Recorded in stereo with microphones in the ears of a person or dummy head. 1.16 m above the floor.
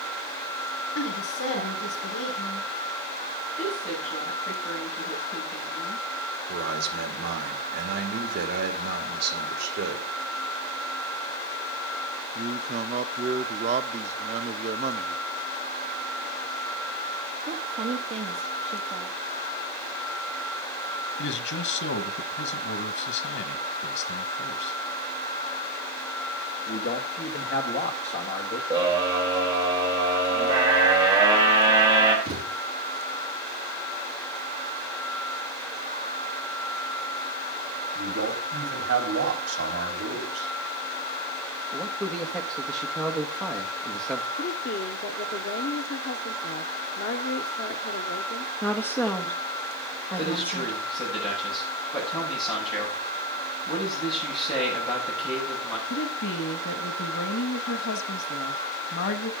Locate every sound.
0.9 s a woman speaking: 75° left (ahead or behind), 5 m
3.6 s a woman speaking: 35° left (ahead or behind), 8.5 m
6.5 s a man speaking: 55° right (ahead or behind), 2.5 m
12.3 s a man speaking: 35° right (ahead or behind), 0.5 m
17.5 s a woman speaking: 25° right (ahead or behind), 1.8 m
21.2 s a man speaking: 55° left (ahead or behind), 1.5 m
26.7 s a man speaking: 50° left (ahead or behind), 1.6 m
28.7 s a scream: 10° right (ahead or behind), 5 m
32.2 s a thud: 30° right (ahead or behind), 5.5 m
38.0 s a man speaking: 65° right (ahead or behind), 4 m
41.7 s a man speaking: 5° left (ahead or behind), 1.8 m
44.4 s a woman speaking: 45° left (ahead or behind), 0.8 m
48.6 s a woman speaking: 15° left (ahead or behind), 1.5 m
50.2 s a man speaking: 30° left (ahead or behind), 8.5 m
55.9 s a woman speaking: 60° left (ahead or behind), 1.6 m